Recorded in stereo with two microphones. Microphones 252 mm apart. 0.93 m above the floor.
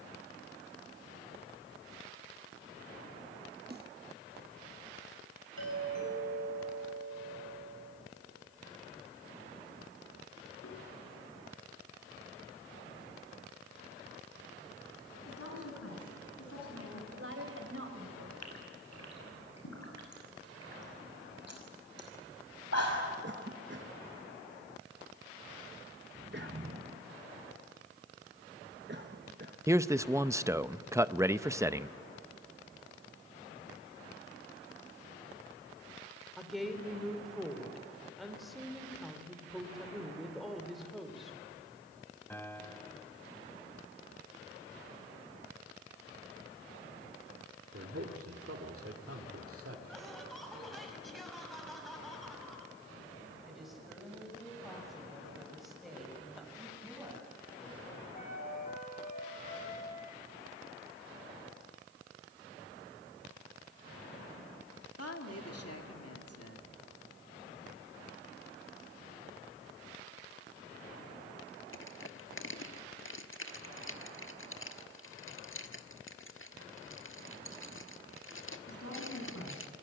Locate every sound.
3.7 s a snare drum: 40° right (ahead or behind), 1.1 m
5.6 s a doorbell: 80° left, 6.5 m
10.6 s a thud: 85° left, 7.5 m
15.3 s a woman speaking: 65° left (ahead or behind), 9 m
17.1 s a woman speaking: 55° right (ahead or behind), 4 m
18.4 s a gasp: 85° left, 5.5 m
23.2 s a cough: 45° right (ahead or behind), 1.0 m
29.7 s a man speaking: 10° right (ahead or behind), 0.6 m
36.4 s a woman speaking: centre (ahead or behind), 3 m
42.3 s a piano: 10° left (ahead or behind), 1.3 m
47.7 s a man speaking: 60° right (ahead or behind), 2 m
49.9 s laughter: centre (ahead or behind), 5.5 m
53.4 s a woman speaking: centre (ahead or behind), 6.5 m
56.6 s a man speaking: 5° right (ahead or behind), 10 m
58.1 s a flute: 30° left (ahead or behind), 7 m
65.0 s a woman speaking: 70° left (ahead or behind), 2.5 m
71.7 s crushing: 55° left (ahead or behind), 1.3 m
78.7 s a woman speaking: 65° left (ahead or behind), 7.5 m